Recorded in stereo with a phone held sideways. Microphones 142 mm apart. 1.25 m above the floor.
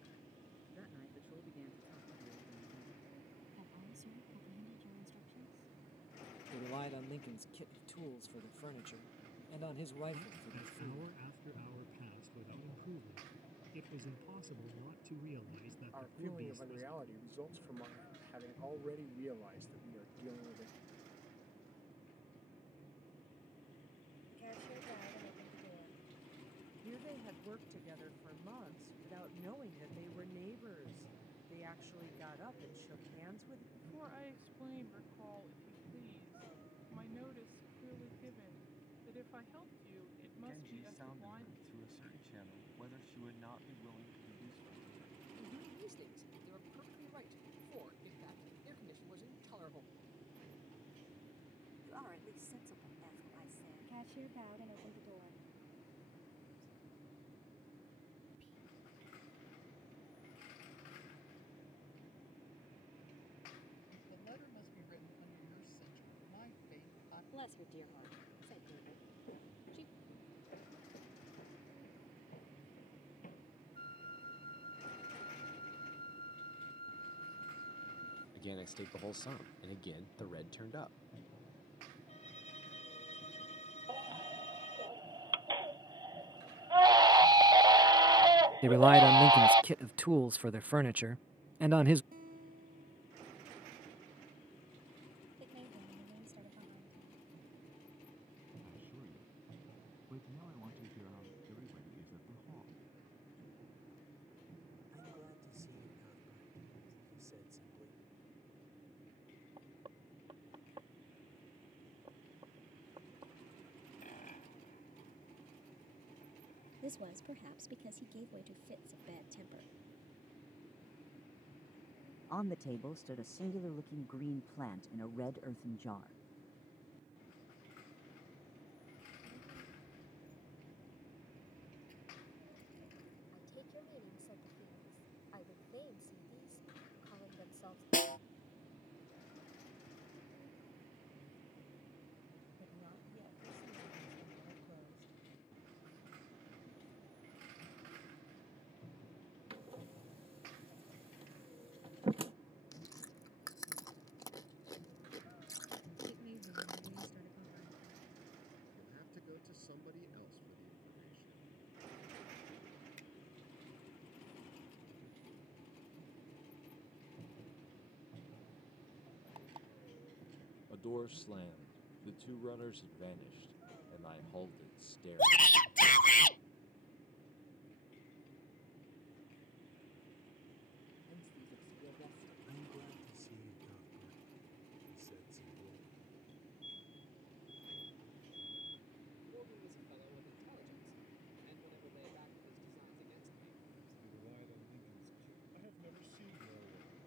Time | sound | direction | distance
0.7 | a man speaking | 10° right (ahead or behind) | ?
3.5 | a woman speaking | 55° right (ahead or behind) | ?
6.5 | a man speaking | 40° left (ahead or behind) | ?
10.1 | a man speaking | 65° right (ahead or behind) | ?
15.9 | a man speaking | 15° right (ahead or behind) | ?
24.3 | a woman speaking | 65° left (ahead or behind) | ?
26.8 | a woman speaking | 20° right (ahead or behind) | ?
33.7 | a woman speaking | 10° right (ahead or behind) | ?
40.5 | a man speaking | 5° right (ahead or behind) | ?
45.4 | a man speaking | 25° right (ahead or behind) | ?
51.8 | a woman speaking | 15° right (ahead or behind) | ?
53.8 | a woman speaking | 50° right (ahead or behind) | ?
58.4 | whispering | 60° left (ahead or behind) | ?
63.9 | a woman speaking | 75° left (ahead or behind) | ?
67.3 | a woman speaking | 45° left (ahead or behind) | ?
68.8 | footsteps | 70° left (ahead or behind) | ?
73.8 | a flute | 45° left (ahead or behind) | ?
78.3 | a man speaking | 30° left (ahead or behind) | ?
82.1 | a violin | 50° left (ahead or behind) | ?
83.9 | a baby crying | 30° right (ahead or behind) | ?
88.6 | a man speaking | 10° right (ahead or behind) | ?
92.1 | a guitar | 70° right (ahead or behind) | ?
95.4 | a woman speaking | 40° right (ahead or behind) | ?
98.6 | a man speaking | 10° right (ahead or behind) | ?
104.9 | a man speaking | 20° right (ahead or behind) | ?
109.6 | knocking | 35° right (ahead or behind) | ?
114.0 | a dropped coin | 65° left (ahead or behind) | ?
116.8 | a woman speaking | 65° right (ahead or behind) | ?
122.3 | a man speaking | 15° left (ahead or behind) | ?
129.0 | a child speaking | 65° right (ahead or behind) | ?
133.3 | a woman speaking | 25° left (ahead or behind) | ?
137.9 | a snare drum | 65° left (ahead or behind) | ?
142.6 | a woman speaking | 45° right (ahead or behind) | ?
149.5 | a door slam | 40° right (ahead or behind) | ?
152.7 | chewing | 25° left (ahead or behind) | ?
156.1 | a woman speaking | 85° right | ?
158.8 | a man speaking | 75° right (ahead or behind) | ?
163.0 | a finger snap | 60° right (ahead or behind) | ?
169.3 | an alarm clock | 40° right (ahead or behind) | ?
170.7 | a man speaking | 35° left (ahead or behind) | ?
175.2 | a shout | 65° left (ahead or behind) | ?
181.1 | a woman speaking | 65° left (ahead or behind) | ?
182.5 | a man speaking | 20° right (ahead or behind) | ?
186.3 | a fire alarm | 40° left (ahead or behind) | ?
189.3 | a man speaking | 60° right (ahead or behind) | ?
194.0 | a man speaking | 50° right (ahead or behind) | ?
195.5 | a man speaking | 70° right (ahead or behind) | ?